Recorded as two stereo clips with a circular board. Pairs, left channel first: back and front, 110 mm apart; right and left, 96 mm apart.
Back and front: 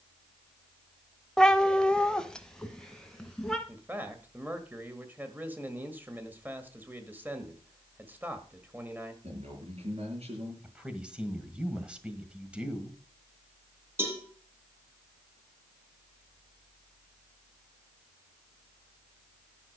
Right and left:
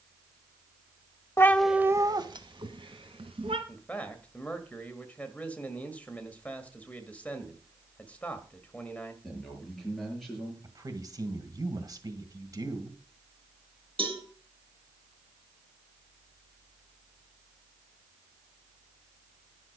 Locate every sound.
1.4 s a cat meowing: 105° right, 0.7 m; by 3.6 s 95° left, 2.5 m
3.7 s a man speaking: 45° right, 1.4 m
9.2 s a man speaking: 5° right, 6.5 m
10.6 s a woman speaking: 75° left, 1.7 m
14.0 s a cowbell: 65° left, 5 m